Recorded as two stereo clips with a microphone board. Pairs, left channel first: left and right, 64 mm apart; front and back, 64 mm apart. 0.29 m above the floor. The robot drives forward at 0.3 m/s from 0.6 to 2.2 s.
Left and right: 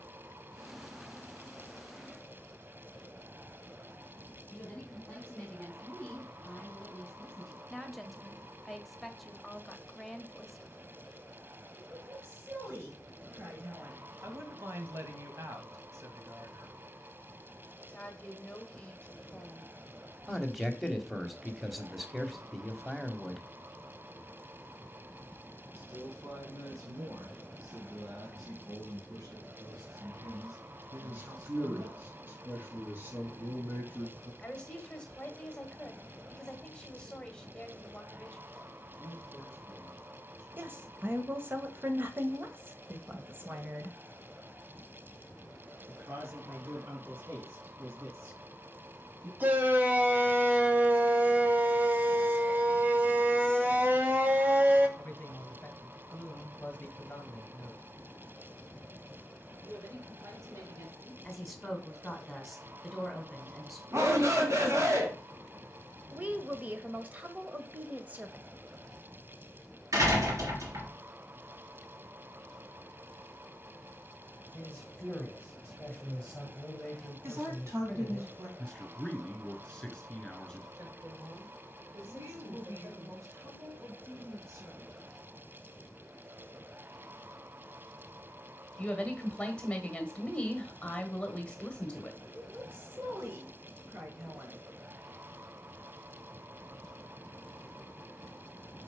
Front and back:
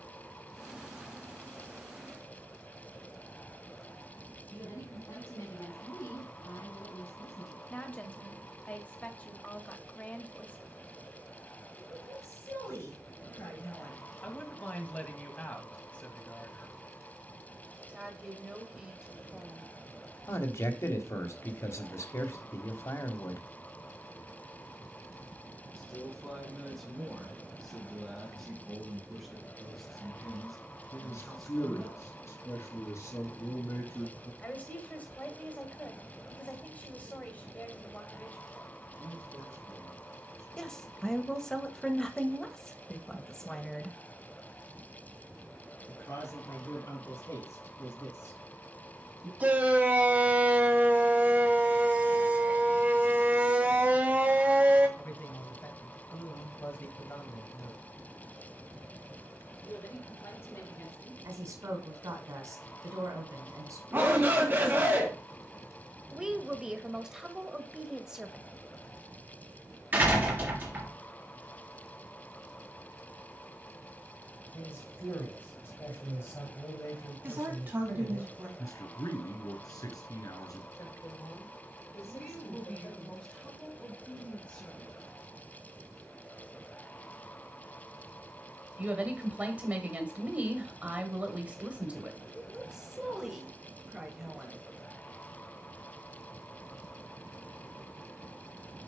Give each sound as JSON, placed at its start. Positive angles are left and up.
{"t": 4.5, "sound": "a woman speaking", "azimuth_deg": 10, "distance_m": 2.5}
{"t": 7.7, "sound": "a woman speaking", "azimuth_deg": 0, "distance_m": 0.9}
{"t": 11.8, "sound": "a woman speaking", "azimuth_deg": -40, "distance_m": 5.0}
{"t": 14.2, "sound": "a man speaking", "azimuth_deg": -60, "distance_m": 1.6}
{"t": 17.9, "sound": "a woman speaking", "azimuth_deg": 125, "distance_m": 1.4}
{"t": 20.3, "sound": "a man speaking", "azimuth_deg": 0, "distance_m": 1.2}
{"t": 25.8, "sound": "a man speaking", "azimuth_deg": -90, "distance_m": 2.5}
{"t": 30.9, "sound": "a man speaking", "azimuth_deg": -35, "distance_m": 3.5}
{"t": 34.4, "sound": "a woman speaking", "azimuth_deg": 30, "distance_m": 1.6}
{"t": 39.0, "sound": "a man speaking", "azimuth_deg": -135, "distance_m": 3.0}
{"t": 40.6, "sound": "a woman speaking", "azimuth_deg": -75, "distance_m": 1.0}
{"t": 45.9, "sound": "a man speaking", "azimuth_deg": -50, "distance_m": 4.5}
{"t": 49.4, "sound": "a shout", "azimuth_deg": -135, "distance_m": 1.3}
{"t": 55.0, "sound": "a man speaking", "azimuth_deg": 40, "distance_m": 1.3}
{"t": 59.6, "sound": "a woman speaking", "azimuth_deg": -50, "distance_m": 4.0}
{"t": 61.2, "sound": "a woman speaking", "azimuth_deg": 180, "distance_m": 2.0}
{"t": 63.9, "sound": "a shout", "azimuth_deg": -130, "distance_m": 2.5}
{"t": 66.1, "sound": "a woman speaking", "azimuth_deg": -115, "distance_m": 1.0}
{"t": 69.9, "sound": "a door slam", "azimuth_deg": -120, "distance_m": 3.5}
{"t": 74.5, "sound": "a man speaking", "azimuth_deg": 15, "distance_m": 1.8}
{"t": 77.2, "sound": "a woman speaking", "azimuth_deg": -130, "distance_m": 2.5}
{"t": 78.6, "sound": "a man speaking", "azimuth_deg": 10, "distance_m": 3.0}
{"t": 80.7, "sound": "a woman speaking", "azimuth_deg": -40, "distance_m": 5.0}
{"t": 82.1, "sound": "a woman speaking", "azimuth_deg": -65, "distance_m": 2.0}
{"t": 88.8, "sound": "a woman speaking", "azimuth_deg": 150, "distance_m": 1.6}
{"t": 92.2, "sound": "a woman speaking", "azimuth_deg": -110, "distance_m": 1.6}